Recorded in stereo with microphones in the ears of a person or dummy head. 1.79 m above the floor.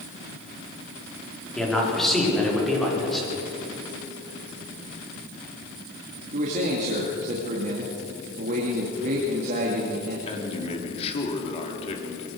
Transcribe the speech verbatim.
He had not foreseen that it would be like this. You were saying, sir, said Ferdinand, awaiting with great anxiety the end. And you may be sure that I am taking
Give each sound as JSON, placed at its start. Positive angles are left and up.
{"t": 1.6, "sound": "a man speaking", "side_deg": 0, "distance_m": 4.5}
{"t": 6.3, "sound": "a man speaking", "side_deg": -45, "distance_m": 2.5}
{"t": 10.3, "sound": "a man speaking", "side_deg": 30, "distance_m": 3.5}